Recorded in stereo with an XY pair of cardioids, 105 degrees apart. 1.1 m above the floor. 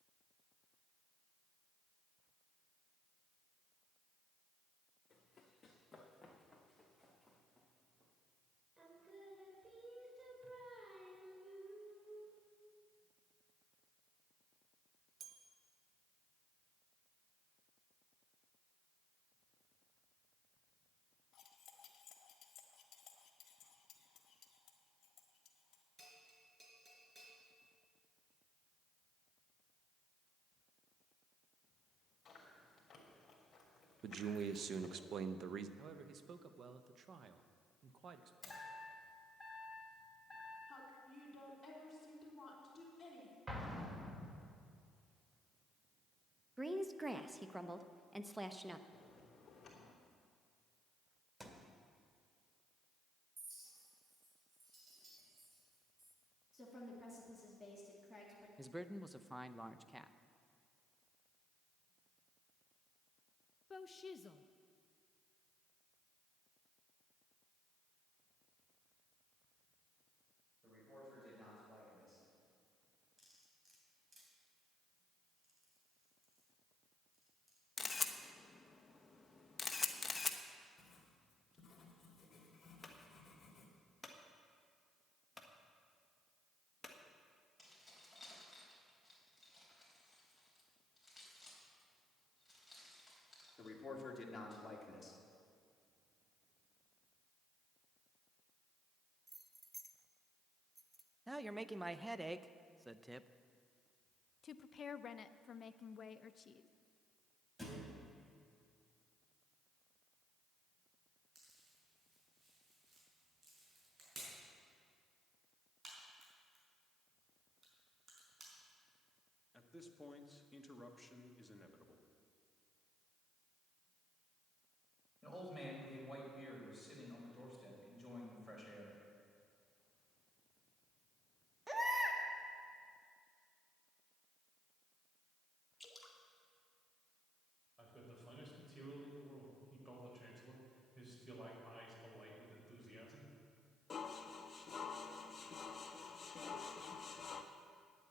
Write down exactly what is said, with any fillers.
But Julius soon explained the reason. However, he spoke up well at the trial, and quite explained. How come you don't ever seem to want to do anything? Green as grass, he grumbled, and slashed nut. So from the precipice's base did Craig's... His burden was a fine large cat. Bo shizzle. The reporter did not like this. The reporter did not like this. Now you're making my head ache, said Tip. To prepare rennet for making whey or cheese. At this point, interruption is inevitable. An old man with a white beard was sitting on the doorstep, enjoying the fresh air. I've got the finest material in the world, he told the Chancellor, his steel-like eyes alight with enthusiasm.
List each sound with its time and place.
5.1 s running footsteps: 35° left, 4 m; by 8.1 s 20° right, 5 m
8.8 s singing: 25° right, 2 m
15.2 s a bell: 55° right, 0.9 m
21.3 s cutlery clinking: 70° left, 1.5 m
26.0 s a bell: 25° right, 3.5 m
32.2 s chewing: 40° left, 3 m
34.0 s a man speaking: 60° right, 0.7 m
35.8 s a man speaking: 55° right, 0.7 m
38.4 s a chime: 10° left, 4.5 m
40.7 s a woman speaking: 25° left, 4 m
43.5 s an explosion: 15° right, 2 m
46.6 s a woman speaking: 10° right, 0.8 m
48.9 s a bell: 40° left, 3 m
51.4 s a thud: 10° right, 1.7 m
53.4 s a clink: 45° right, 4 m
56.5 s a woman speaking: straight ahead, 2 m
58.6 s a man speaking: 5° right, 0.6 m
63.7 s a woman speaking: 30° left, 0.5 m
70.6 s a man speaking: 30° right, 5 m
73.2 s cutlery clinking: 20° right, 4 m
77.8 s a camera shutter: 20° left, 1.0 m
80.8 s writing: 35° left, 3 m
82.8 s a clunk: 10° left, 1.5 m
87.6 s keys jangling: straight ahead, 4.5 m
93.6 s a man speaking: 25° left, 2.5 m
99.3 s keys jangling: 15° right, 0.8 m
101.3 s a man speaking: 10° right, 0.5 m
104.4 s a woman speaking: 45° left, 0.6 m
107.6 s a thud: 10° right, 4 m
111.3 s a pop: 45° right, 6 m
115.8 s a crack: 40° right, 5 m
119.5 s a man speaking: 5° left, 1.4 m
125.2 s a man speaking: straight ahead, 5 m
131.7 s a baby crying: 15° right, 1.6 m
135.8 s dripping: 5° right, 1.9 m
137.8 s a man speaking: 15° right, 5 m
143.9 s dishes clattering: 40° left, 1.1 m